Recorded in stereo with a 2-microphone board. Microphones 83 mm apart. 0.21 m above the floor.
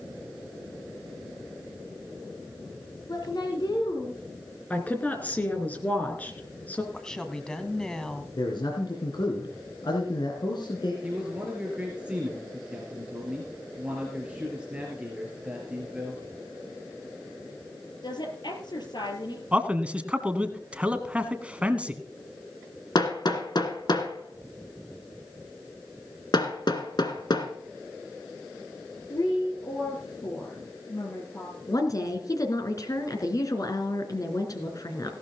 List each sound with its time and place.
3.1 s a woman speaking: 60° left (ahead or behind), 2.5 m
4.7 s a woman speaking: 20° left (ahead or behind), 3 m
6.9 s a woman speaking: 10° left (ahead or behind), 1.7 m
8.3 s a man speaking: 65° left (ahead or behind), 3 m
11.0 s a man speaking: 15° right (ahead or behind), 3.5 m
18.0 s a woman speaking: 60° left (ahead or behind), 4.5 m
19.5 s a man speaking: 15° right (ahead or behind), 1.5 m
22.9 s hammering: 60° left (ahead or behind), 1.8 m
29.1 s a woman speaking: 50° left (ahead or behind), 3 m
31.7 s a woman speaking: 45° left (ahead or behind), 2.5 m